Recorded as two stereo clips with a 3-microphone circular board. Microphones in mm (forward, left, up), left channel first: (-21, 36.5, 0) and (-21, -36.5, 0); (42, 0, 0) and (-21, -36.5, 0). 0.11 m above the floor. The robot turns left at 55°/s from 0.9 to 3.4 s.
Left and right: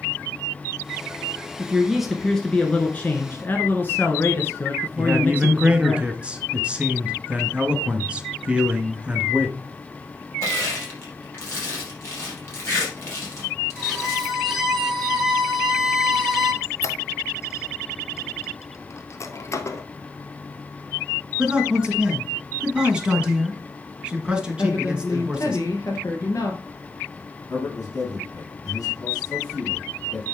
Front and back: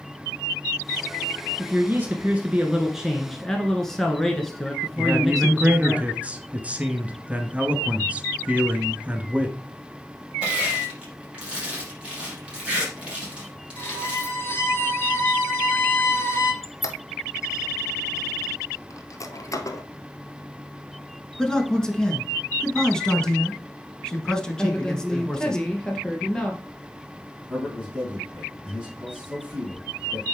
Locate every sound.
1.6 s a man speaking: 155° right, 1.1 m; by 6.0 s 105° left, 1.1 m
5.0 s a man speaking: 130° right, 1.1 m
10.4 s crushing: 140° left, 4 m
13.8 s a violin: 5° right, 1.6 m
16.6 s a squeak: 55° left, 1.0 m
21.4 s a man speaking: 35° right, 1.5 m
24.6 s a woman speaking: 105° left, 2.5 m
27.5 s a man speaking: 130° left, 4 m